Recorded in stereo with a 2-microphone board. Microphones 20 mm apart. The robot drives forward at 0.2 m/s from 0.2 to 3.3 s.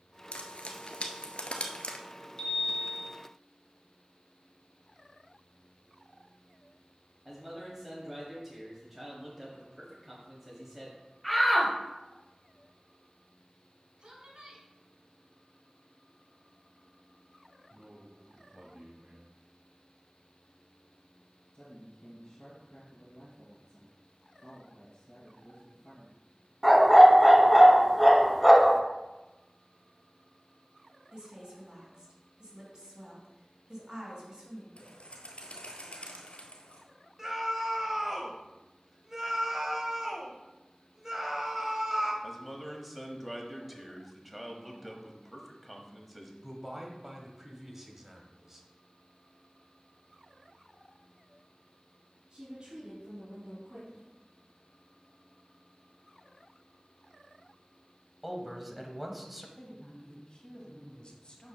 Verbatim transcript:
As mother and son dried their tears, the child looked up with perfect confidence as he said, "Ah!" Come to me. No, what do you mean? Suddenly came the sharp crack of a rifle outside, followed by a staggered lizard farmer. His face relaxed, his lips swelled, his eyes were swimming. Son dried their tears, the child looked up with perfect confidence as he to abide by the previous examples. She retreated from the window quickly. Olbers at once circulated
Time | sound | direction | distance
0.3 | frying | 90° left | 0.7 m
2.4 | a chime | 40° left (ahead or behind) | 0.9 m
7.2 | a man speaking | 10° right (ahead or behind) | 1.3 m
11.2 | a shout | centre (ahead or behind) | 1.0 m
14.0 | a woman speaking | 55° right (ahead or behind) | 2.5 m
17.7 | a man speaking | 35° right (ahead or behind) | 1.4 m
21.5 | a man speaking | 60° left (ahead or behind) | 2.5 m
26.6 | a dog barking | 5° right (ahead or behind) | 0.9 m
31.1 | a woman speaking | 45° right (ahead or behind) | 2.5 m
34.8 | a bird | 80° left | 1.0 m
37.2 | a scream | 15° right (ahead or behind) | 0.9 m
42.2 | a man speaking | 5° right (ahead or behind) | 1.0 m
46.4 | a man speaking | 20° right (ahead or behind) | 1.0 m
52.3 | a woman speaking | 45° right (ahead or behind) | 2.5 m
58.2 | a man speaking | 5° right (ahead or behind) | 1.0 m
59.6 | a woman speaking | 45° left (ahead or behind) | 1.5 m